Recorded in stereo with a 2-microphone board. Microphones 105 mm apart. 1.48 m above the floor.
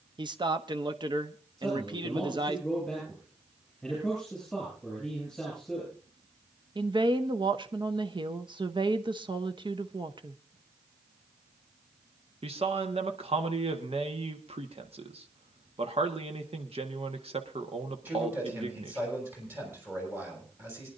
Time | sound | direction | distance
0.2 | a man speaking | 45° right (ahead or behind) | 0.9 m
1.6 | a man speaking | centre (ahead or behind) | 9 m
6.8 | a woman speaking | 45° right (ahead or behind) | 1.0 m
12.4 | a man speaking | 65° right (ahead or behind) | 1.5 m
18.1 | a man speaking | 20° right (ahead or behind) | 7.5 m